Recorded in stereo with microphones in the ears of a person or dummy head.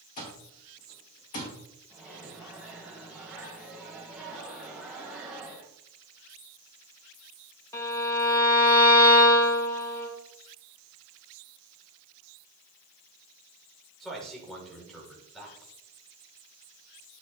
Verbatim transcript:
So I seek one to interpret that.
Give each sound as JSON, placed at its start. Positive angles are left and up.
{"t": 0.2, "sound": "an alarm clock", "side_deg": 35, "distance_m": 2.5}
{"t": 1.9, "sound": "a microwave", "side_deg": -5, "distance_m": 1.1}
{"t": 7.7, "sound": "a violin", "side_deg": 15, "distance_m": 1.7}
{"t": 14.0, "sound": "a man speaking", "side_deg": 0, "distance_m": 2.5}